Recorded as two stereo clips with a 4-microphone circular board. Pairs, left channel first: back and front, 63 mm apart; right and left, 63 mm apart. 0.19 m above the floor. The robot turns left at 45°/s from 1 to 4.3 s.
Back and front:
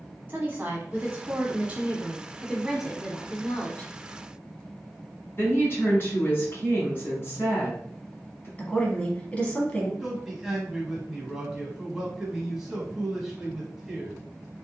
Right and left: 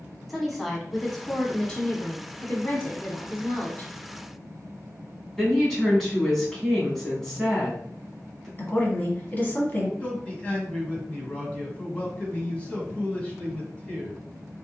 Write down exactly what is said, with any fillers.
Sunnyside, with its forward in the chimney room, had been rented without his knowledge. Then he turned to his kings and said, Accordingly, it is something. Don't be angry with me, Radia, for welcoming you so foolishly with tears.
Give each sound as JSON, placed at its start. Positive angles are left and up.
{"t": 0.3, "sound": "a woman speaking", "azimuth_deg": 0, "distance_m": 1.1}
{"t": 5.4, "sound": "a woman speaking", "azimuth_deg": 180, "distance_m": 1.9}
{"t": 8.6, "sound": "a woman speaking", "azimuth_deg": -125, "distance_m": 1.1}
{"t": 10.0, "sound": "a man speaking", "azimuth_deg": -75, "distance_m": 1.2}